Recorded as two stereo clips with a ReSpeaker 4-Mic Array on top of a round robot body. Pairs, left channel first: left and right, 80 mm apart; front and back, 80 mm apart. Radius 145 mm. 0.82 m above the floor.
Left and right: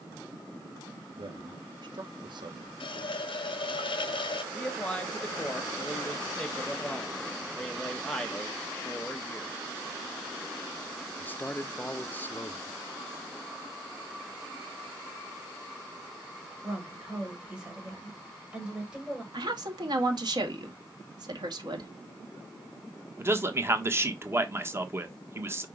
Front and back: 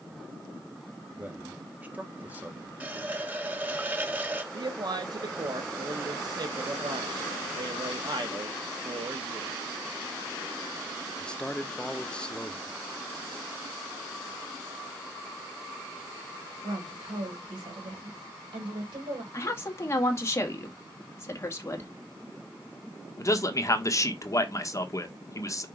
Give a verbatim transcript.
Then struck with sudden. Reapplying to the course for the sake of a blank, they lay idle for a year. They started forward slowly. Well, oh, he said again, and lifting the... I have something I want to show you, said Hurstwood. Just let me have the sheet to wipe myself with, he was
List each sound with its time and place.
1.1 s a man speaking: 110° right, 1.5 m
2.8 s a running tap: 110° left, 0.9 m
4.5 s a man speaking: 170° left, 1.3 m
11.2 s a man speaking: 60° left, 0.9 m
16.6 s a woman speaking: 165° right, 4 m
19.3 s a woman speaking: 60° right, 1.8 m
23.2 s a man speaking: 40° right, 1.6 m